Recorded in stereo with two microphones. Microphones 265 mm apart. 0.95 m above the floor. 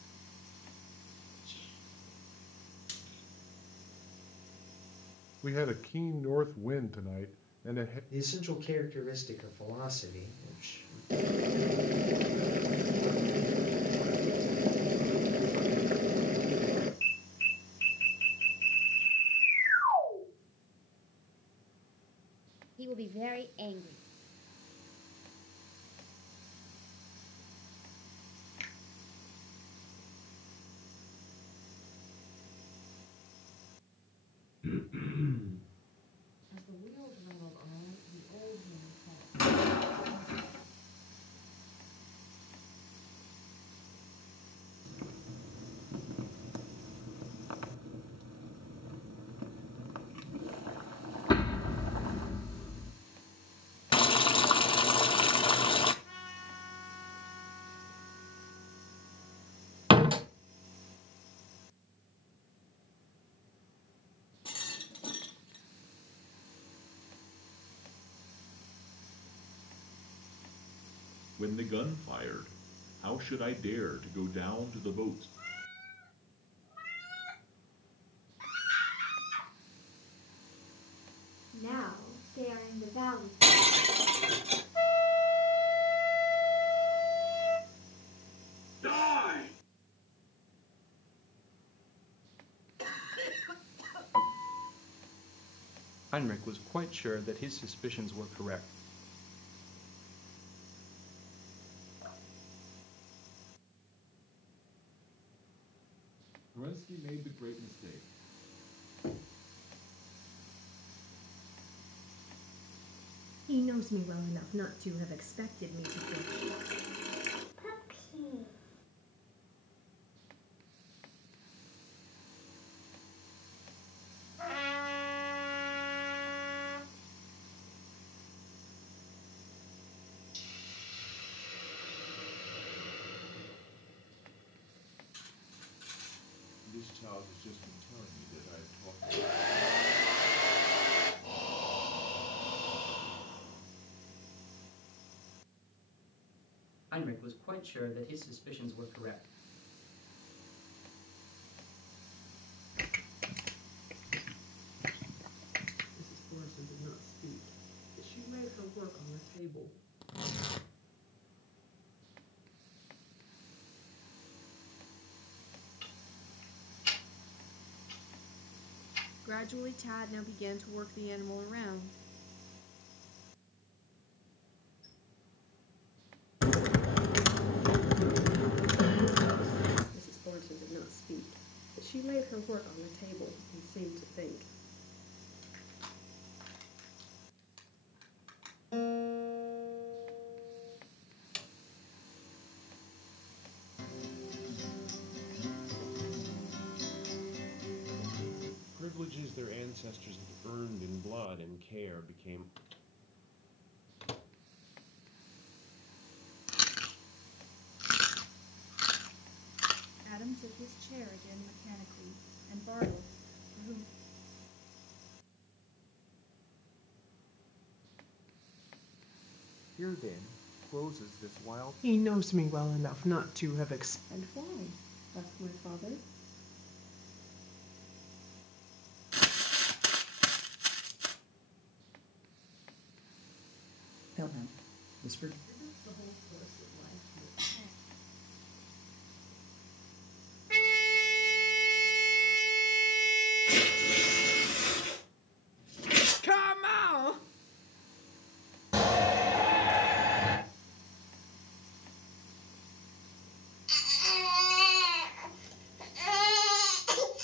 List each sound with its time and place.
1.4 s whispering: 55° left (ahead or behind), 4 m
2.9 s frying: 65° left (ahead or behind), 2 m
5.4 s a man speaking: 10° left (ahead or behind), 0.8 m
8.1 s a man speaking: 35° left (ahead or behind), 3 m
11.1 s boiling: 30° right (ahead or behind), 0.9 m
17.0 s an alarm: 15° left (ahead or behind), 4.5 m
22.8 s a woman speaking: 30° right (ahead or behind), 0.7 m
28.6 s a finger snap: 25° left (ahead or behind), 1.1 m
34.6 s throat clearing: 40° left (ahead or behind), 4.5 m
36.5 s a woman speaking: 65° left (ahead or behind), 4 m
39.3 s a door slam: 90° left, 1.1 m
44.9 s boiling: 80° right, 0.9 m
51.3 s an explosion: 15° left (ahead or behind), 1.1 m
53.9 s boiling: 20° left (ahead or behind), 0.5 m
56.0 s a trumpet: 55° left (ahead or behind), 3.5 m
59.9 s a door slam: 20° right (ahead or behind), 0.5 m
64.5 s a rattle: 20° left (ahead or behind), 1.1 m
71.4 s a man speaking: 50° right (ahead or behind), 1.5 m
75.4 s a cat meowing: 10° left (ahead or behind), 3.5 m
78.4 s a scream: 25° right (ahead or behind), 2.0 m
81.5 s a woman speaking: 80° left, 2.0 m
83.4 s breaking glass: 25° right (ahead or behind), 0.5 m
84.8 s a flute: 15° left (ahead or behind), 2 m
88.8 s a shout: 45° left (ahead or behind), 7.5 m
92.8 s a cough: 65° right (ahead or behind), 1.2 m
94.1 s a piano: 15° left (ahead or behind), 1.0 m
96.1 s a man speaking: 5° right (ahead or behind), 1.0 m
102.0 s dripping: 60° left (ahead or behind), 1.5 m
106.5 s a man speaking: 10° right (ahead or behind), 1.7 m
109.0 s knocking: 65° left (ahead or behind), 1.4 m
113.5 s a woman speaking: 50° right (ahead or behind), 0.9 m
115.8 s a running tap: 65° right (ahead or behind), 1.3 m
117.5 s a child speaking: 5° left (ahead or behind), 2 m
124.4 s a trumpet: centre (ahead or behind), 3.5 m
130.3 s a hiss: 80° left, 4 m
135.1 s cutlery clinking: 80° left, 5 m
136.7 s a man speaking: 20° left (ahead or behind), 2 m
139.0 s a hair dryer: 65° left (ahead or behind), 3 m
141.2 s breathing: 75° left (ahead or behind), 4.5 m
146.9 s a man speaking: 85° left, 4 m
152.8 s a pop: 35° right (ahead or behind), 0.6 m
156.0 s a woman speaking: 55° left (ahead or behind), 2.5 m
160.0 s tearing paper: 20° left (ahead or behind), 0.8 m
165.8 s ticking: 65° left (ahead or behind), 3 m
169.2 s a woman speaking: 50° left (ahead or behind), 0.7 m
174.8 s a squeak: 50° left (ahead or behind), 5.5 m
176.4 s typing on a keyboard: 55° left (ahead or behind), 0.8 m
179.9 s a woman speaking: 35° left (ahead or behind), 1.4 m
185.4 s crushing: 20° right (ahead or behind), 2.5 m
188.7 s a guitar: 25° left (ahead or behind), 2 m
191.3 s a snare drum: 5° left (ahead or behind), 0.7 m
193.8 s a guitar: 45° left (ahead or behind), 1.6 m
198.6 s a man speaking: 25° right (ahead or behind), 0.8 m
202.6 s a microwave: 25° left (ahead or behind), 0.6 m
206.5 s chewing: 70° left (ahead or behind), 0.7 m
210.1 s a woman speaking: 40° right (ahead or behind), 1.2 m
212.8 s knocking: 40° left (ahead or behind), 0.6 m
219.8 s a man speaking: 15° left (ahead or behind), 0.7 m
221.8 s a woman speaking: centre (ahead or behind), 0.9 m
224.1 s a woman speaking: centre (ahead or behind), 1.4 m
229.1 s crumpling: 55° right (ahead or behind), 0.7 m
234.2 s a woman speaking: 30° right (ahead or behind), 1.1 m
235.5 s a woman speaking: 60° left (ahead or behind), 5.5 m
237.4 s a cough: 15° right (ahead or behind), 1.9 m
240.5 s a trumpet: 40° right (ahead or behind), 1.6 m
243.5 s tearing paper: 30° left (ahead or behind), 5.5 m
246.2 s a shout: 45° left (ahead or behind), 0.6 m
248.7 s a shout: 15° right (ahead or behind), 4 m
253.7 s a baby crying: centre (ahead or behind), 3 m